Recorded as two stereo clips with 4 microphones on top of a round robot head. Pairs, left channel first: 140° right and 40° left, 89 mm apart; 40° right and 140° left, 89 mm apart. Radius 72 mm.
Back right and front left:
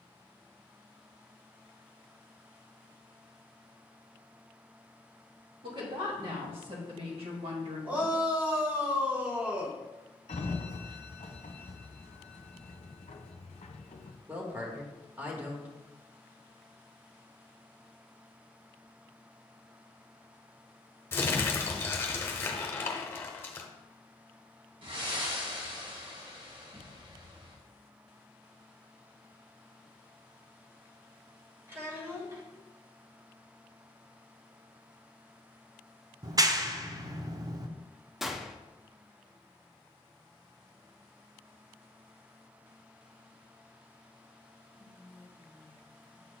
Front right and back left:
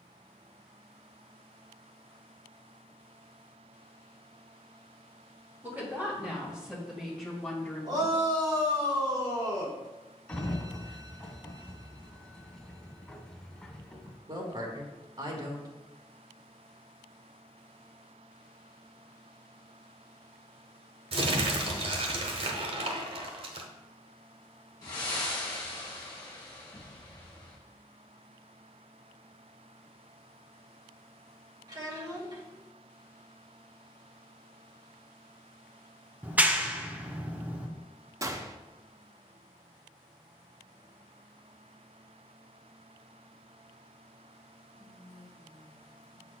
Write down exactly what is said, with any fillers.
Look at that now, said the Major wonderingly. Oh! Well, partner, I don't.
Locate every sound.
5.6 s a woman speaking: 70° left, 3 m; by 8.1 s 25° left, 1.8 m
7.9 s a shout: 110° left, 2.5 m
10.3 s a sliding door: 120° right, 0.6 m
14.3 s a woman speaking: 110° left, 1.5 m
21.1 s crumpling: 155° left, 0.9 m
24.8 s breathing: 10° left, 1.7 m
31.7 s a child speaking: 100° left, 2 m
36.2 s a clap: 70° left, 0.6 m
38.2 s a gunshot: 125° left, 0.7 m
44.7 s whispering: 70° right, 1.4 m